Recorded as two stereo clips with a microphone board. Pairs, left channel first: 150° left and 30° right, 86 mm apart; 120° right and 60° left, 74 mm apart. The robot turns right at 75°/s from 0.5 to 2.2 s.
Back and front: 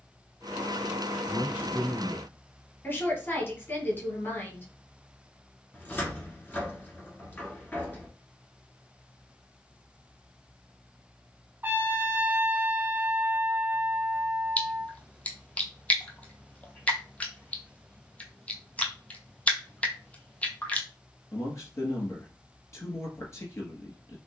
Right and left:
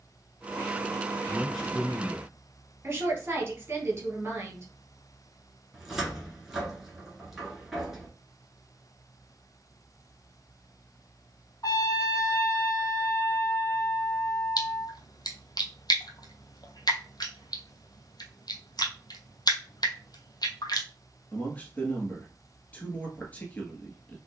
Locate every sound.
1.3 s a man speaking: 45° right, 1.5 m; by 2.3 s 25° left, 1.5 m
2.8 s a woman speaking: 100° left, 2.0 m
5.7 s a cupboard door: 140° left, 1.3 m
11.6 s a trumpet: 95° right, 0.7 m
14.6 s a splash: 140° right, 0.9 m
21.3 s a man speaking: straight behind, 1.5 m